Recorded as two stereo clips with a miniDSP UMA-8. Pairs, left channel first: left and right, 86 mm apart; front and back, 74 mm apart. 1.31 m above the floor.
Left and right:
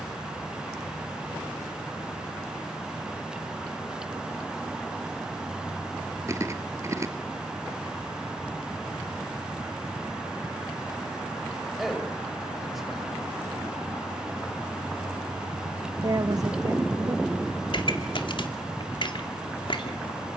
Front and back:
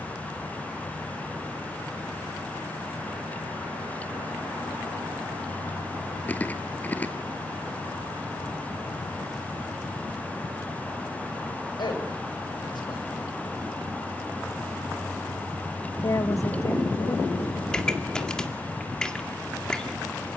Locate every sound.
6.3 s footsteps: 60° right, 1.7 m
11.8 s a man speaking: straight ahead, 5.5 m
16.0 s a woman speaking: 45° right, 0.8 m
17.7 s a pop: 80° left, 2 m